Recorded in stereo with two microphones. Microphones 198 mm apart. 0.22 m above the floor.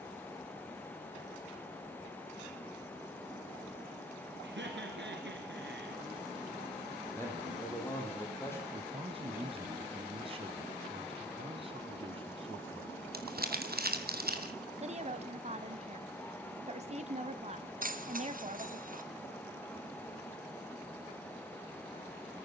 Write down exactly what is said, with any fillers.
É, eu vou Olha, eu faço eu faço vídeos em sobre sobre vários sobre Deus no seu campo. Lydia wrote to her father in prayer, but received no reply, and therefore was afraid.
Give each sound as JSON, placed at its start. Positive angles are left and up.
{"t": 4.4, "sound": "laughter", "side_deg": -70, "distance_m": 3.0}
{"t": 7.1, "sound": "a man speaking", "side_deg": 15, "distance_m": 8.5}
{"t": 8.7, "sound": "a man speaking", "side_deg": -30, "distance_m": 1.9}
{"t": 13.1, "sound": "crumpling", "side_deg": -55, "distance_m": 2.0}
{"t": 14.8, "sound": "a woman speaking", "side_deg": -35, "distance_m": 1.2}
{"t": 17.8, "sound": "keys jangling", "side_deg": -45, "distance_m": 1.8}